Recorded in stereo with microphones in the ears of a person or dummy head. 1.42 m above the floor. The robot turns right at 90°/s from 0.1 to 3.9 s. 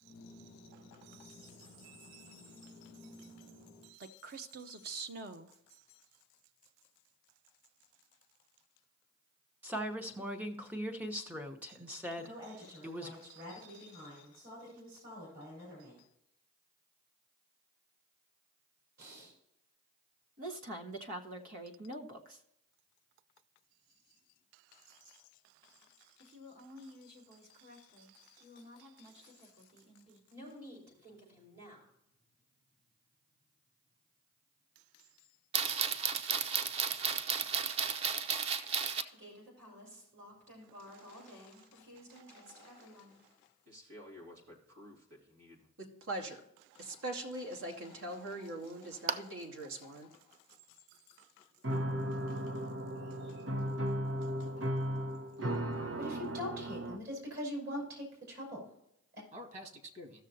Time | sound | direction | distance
4.0 | a woman speaking | 60° right (ahead or behind) | 0.9 m
9.6 | a woman speaking | 10° right (ahead or behind) | 1.0 m
12.2 | a woman speaking | 60° right (ahead or behind) | 4 m
19.0 | breathing | 65° right (ahead or behind) | 4 m
20.4 | a woman speaking | 55° right (ahead or behind) | 1.3 m
26.2 | a woman speaking | 45° right (ahead or behind) | 3 m
30.3 | a woman speaking | 45° right (ahead or behind) | 5.5 m
35.5 | a rattle | 35° right (ahead or behind) | 0.7 m
39.1 | a woman speaking | 80° right | 4 m
43.6 | a man speaking | 65° right (ahead or behind) | 3 m
45.8 | a woman speaking | 85° right | 2 m
49.1 | a clap | 50° right (ahead or behind) | 0.6 m
51.6 | a piano | 70° right (ahead or behind) | 1.1 m
56.0 | a woman speaking | 65° right (ahead or behind) | 5.5 m
59.3 | a man speaking | 40° right (ahead or behind) | 2.0 m